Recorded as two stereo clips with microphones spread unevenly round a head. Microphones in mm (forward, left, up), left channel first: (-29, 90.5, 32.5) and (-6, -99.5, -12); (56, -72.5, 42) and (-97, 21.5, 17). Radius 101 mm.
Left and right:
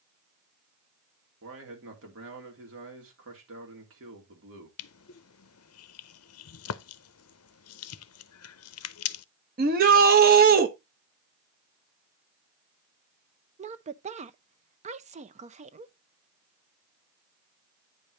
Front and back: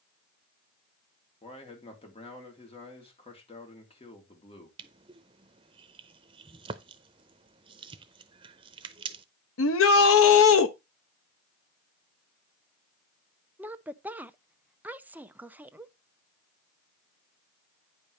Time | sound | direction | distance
1.4 | a man speaking | 90° right | 3.5 m
4.8 | crushing | 80° left | 0.5 m
9.6 | a shout | 35° right | 1.3 m
13.6 | a woman speaking | 135° right | 0.8 m